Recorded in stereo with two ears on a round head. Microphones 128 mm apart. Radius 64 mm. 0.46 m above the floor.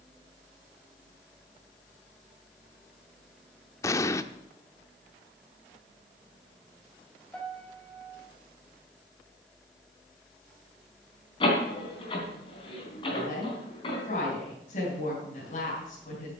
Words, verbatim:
Said Wharton at last, when his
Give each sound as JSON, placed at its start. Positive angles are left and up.
{"t": 3.8, "sound": "an explosion", "side_deg": 20, "distance_m": 0.6}
{"t": 7.3, "sound": "a piano", "side_deg": 10, "distance_m": 2.5}
{"t": 11.4, "sound": "a door slam", "side_deg": 35, "distance_m": 3.5}
{"t": 13.1, "sound": "a woman speaking", "side_deg": 50, "distance_m": 4.5}